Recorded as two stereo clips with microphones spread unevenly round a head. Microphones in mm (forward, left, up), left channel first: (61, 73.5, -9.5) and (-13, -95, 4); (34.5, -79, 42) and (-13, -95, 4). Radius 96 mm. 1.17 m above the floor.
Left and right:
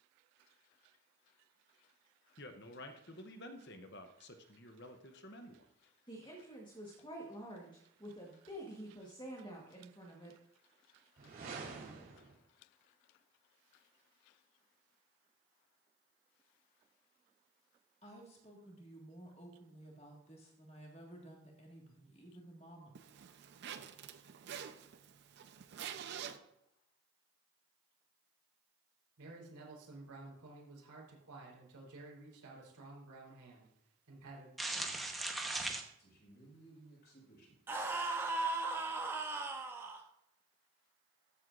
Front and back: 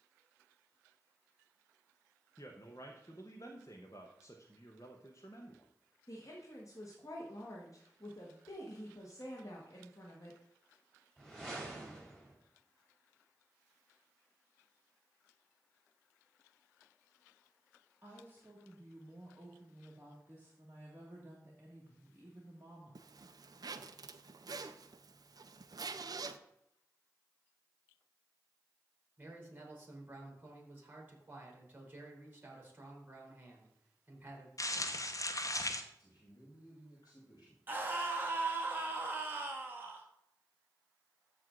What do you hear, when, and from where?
2.4 s a man speaking: 90° left, 0.7 m
6.1 s a woman speaking: straight ahead, 1.4 m
11.2 s a whoosh: 75° right, 4 m
18.0 s a woman speaking: 125° left, 1.8 m
22.9 s a zipper: 145° right, 0.6 m
29.2 s a man speaking: 115° right, 4 m
34.6 s crumpling: 20° right, 1.0 m
35.9 s a man speaking: 35° left, 5 m
37.7 s a scream: 165° left, 1.3 m